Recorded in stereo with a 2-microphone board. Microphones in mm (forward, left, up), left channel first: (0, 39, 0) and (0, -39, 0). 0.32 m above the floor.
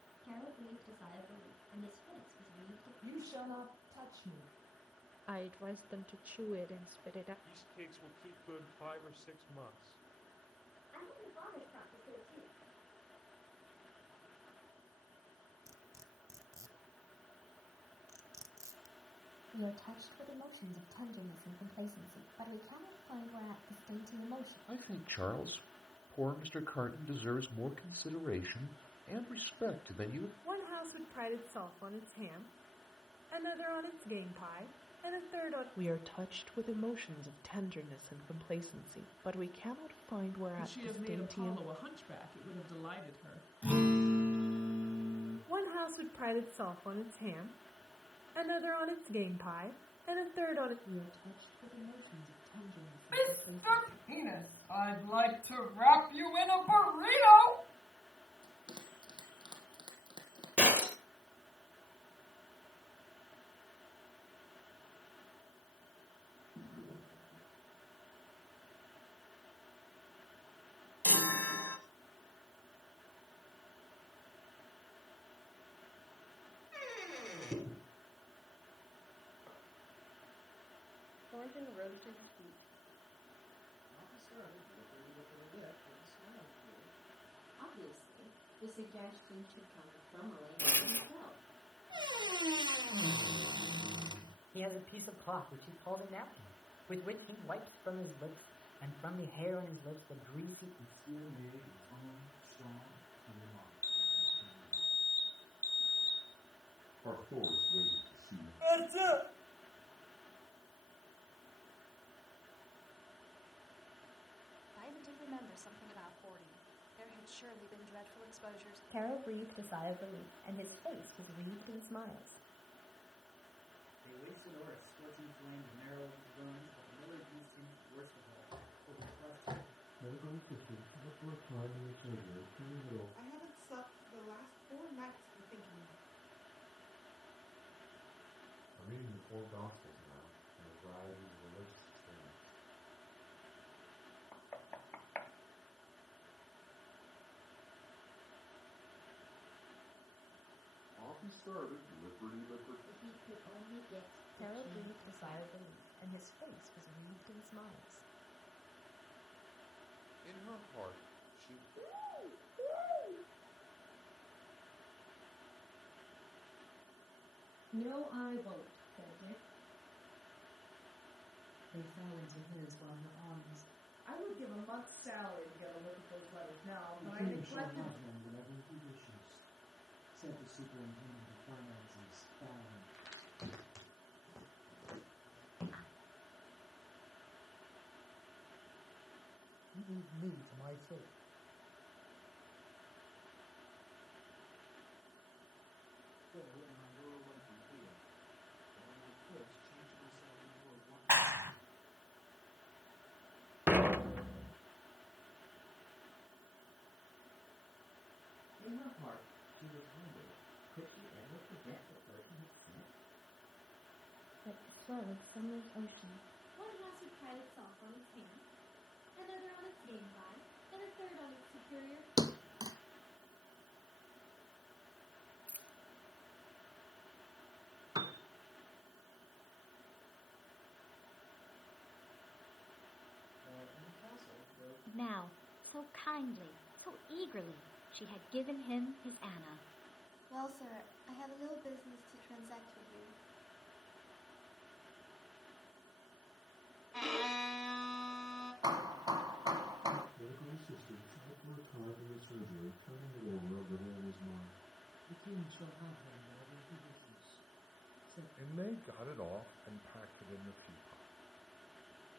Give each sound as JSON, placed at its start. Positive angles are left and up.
{"t": 0.2, "sound": "a woman speaking", "side_deg": -10, "distance_m": 3.5}
{"t": 3.0, "sound": "a woman speaking", "side_deg": -50, "distance_m": 2.0}
{"t": 5.3, "sound": "a woman speaking", "side_deg": -15, "distance_m": 0.9}
{"t": 7.5, "sound": "a man speaking", "side_deg": 10, "distance_m": 1.1}
{"t": 10.9, "sound": "a woman speaking", "side_deg": 10, "distance_m": 8.0}
{"t": 15.7, "sound": "cutlery clinking", "side_deg": -45, "distance_m": 0.9}
{"t": 19.5, "sound": "a woman speaking", "side_deg": -55, "distance_m": 2.5}
{"t": 24.7, "sound": "a man speaking", "side_deg": 20, "distance_m": 1.1}
{"t": 30.4, "sound": "a woman speaking", "side_deg": -30, "distance_m": 1.3}
{"t": 35.8, "sound": "a woman speaking", "side_deg": -10, "distance_m": 0.9}
{"t": 40.6, "sound": "a woman speaking", "side_deg": 5, "distance_m": 2.0}
{"t": 43.6, "sound": "a guitar", "side_deg": -20, "distance_m": 6.5}
{"t": 45.5, "sound": "a woman speaking", "side_deg": -30, "distance_m": 1.0}
{"t": 50.9, "sound": "a woman speaking", "side_deg": -65, "distance_m": 3.0}
{"t": 53.1, "sound": "a shout", "side_deg": 20, "distance_m": 3.0}
{"t": 58.4, "sound": "a bell", "side_deg": -90, "distance_m": 2.5}
{"t": 60.6, "sound": "breaking glass", "side_deg": -20, "distance_m": 3.5}
{"t": 66.5, "sound": "a drawer", "side_deg": -75, "distance_m": 5.0}
{"t": 71.0, "sound": "a chime", "side_deg": 20, "distance_m": 1.6}
{"t": 76.7, "sound": "a squeak", "side_deg": 10, "distance_m": 3.0}
{"t": 81.3, "sound": "a woman speaking", "side_deg": -15, "distance_m": 1.5}
{"t": 83.9, "sound": "a man speaking", "side_deg": -65, "distance_m": 5.0}
{"t": 87.6, "sound": "a woman speaking", "side_deg": -10, "distance_m": 9.0}
{"t": 90.6, "sound": "a rattle", "side_deg": 25, "distance_m": 1.0}
{"t": 91.9, "sound": "a squeak", "side_deg": -75, "distance_m": 1.2}
{"t": 94.5, "sound": "a man speaking", "side_deg": 20, "distance_m": 1.7}
{"t": 100.8, "sound": "a man speaking", "side_deg": -35, "distance_m": 5.5}
{"t": 103.8, "sound": "a fire alarm", "side_deg": -30, "distance_m": 2.0}
{"t": 107.0, "sound": "a man speaking", "side_deg": -50, "distance_m": 4.0}
{"t": 108.6, "sound": "a scream", "side_deg": -40, "distance_m": 1.3}
{"t": 114.8, "sound": "a woman speaking", "side_deg": -5, "distance_m": 1.7}
{"t": 118.9, "sound": "a woman speaking", "side_deg": -30, "distance_m": 2.0}
{"t": 124.0, "sound": "a man speaking", "side_deg": -35, "distance_m": 5.0}
{"t": 128.5, "sound": "footsteps", "side_deg": -85, "distance_m": 3.5}
{"t": 130.0, "sound": "a man speaking", "side_deg": 20, "distance_m": 7.0}
{"t": 133.2, "sound": "a woman speaking", "side_deg": 0, "distance_m": 7.0}
{"t": 138.8, "sound": "a man speaking", "side_deg": -25, "distance_m": 5.0}
{"t": 144.3, "sound": "knocking", "side_deg": 20, "distance_m": 0.8}
{"t": 151.0, "sound": "a man speaking", "side_deg": -15, "distance_m": 9.5}
{"t": 152.8, "sound": "a woman speaking", "side_deg": -10, "distance_m": 7.0}
{"t": 154.4, "sound": "a woman speaking", "side_deg": 45, "distance_m": 1.3}
{"t": 160.2, "sound": "a man speaking", "side_deg": 0, "distance_m": 1.5}
{"t": 161.8, "sound": "a bird", "side_deg": -35, "distance_m": 2.0}
{"t": 167.7, "sound": "a woman speaking", "side_deg": -20, "distance_m": 9.5}
{"t": 171.7, "sound": "a woman speaking", "side_deg": -50, "distance_m": 5.0}
{"t": 174.1, "sound": "a woman speaking", "side_deg": -25, "distance_m": 5.5}
{"t": 177.0, "sound": "a woman speaking", "side_deg": -10, "distance_m": 5.0}
{"t": 182.9, "sound": "a crack", "side_deg": 5, "distance_m": 8.0}
{"t": 189.7, "sound": "a man speaking", "side_deg": -45, "distance_m": 1.4}
{"t": 196.3, "sound": "a man speaking", "side_deg": 0, "distance_m": 9.5}
{"t": 201.1, "sound": "a clap", "side_deg": -35, "distance_m": 1.6}
{"t": 203.7, "sound": "dishes clattering", "side_deg": -20, "distance_m": 0.6}
{"t": 208.6, "sound": "a man speaking", "side_deg": 15, "distance_m": 8.0}
{"t": 214.4, "sound": "a woman speaking", "side_deg": -20, "distance_m": 1.6}
{"t": 216.6, "sound": "a woman speaking", "side_deg": -5, "distance_m": 9.5}
{"t": 222.2, "sound": "a thud", "side_deg": -60, "distance_m": 0.7}
{"t": 225.5, "sound": "a dropped coin", "side_deg": -20, "distance_m": 1.8}
{"t": 227.9, "sound": "a piano", "side_deg": -55, "distance_m": 0.9}
{"t": 233.4, "sound": "a man speaking", "side_deg": 5, "distance_m": 10.0}
{"t": 234.9, "sound": "a woman speaking", "side_deg": 15, "distance_m": 0.9}
{"t": 240.3, "sound": "a woman speaking", "side_deg": 5, "distance_m": 2.5}
{"t": 246.9, "sound": "a violin", "side_deg": 10, "distance_m": 1.8}
{"t": 248.6, "sound": "hammering", "side_deg": -60, "distance_m": 1.8}
{"t": 250.2, "sound": "a man speaking", "side_deg": -75, "distance_m": 6.0}
{"t": 255.1, "sound": "a woman speaking", "side_deg": -75, "distance_m": 3.5}
{"t": 258.4, "sound": "a man speaking", "side_deg": -25, "distance_m": 1.0}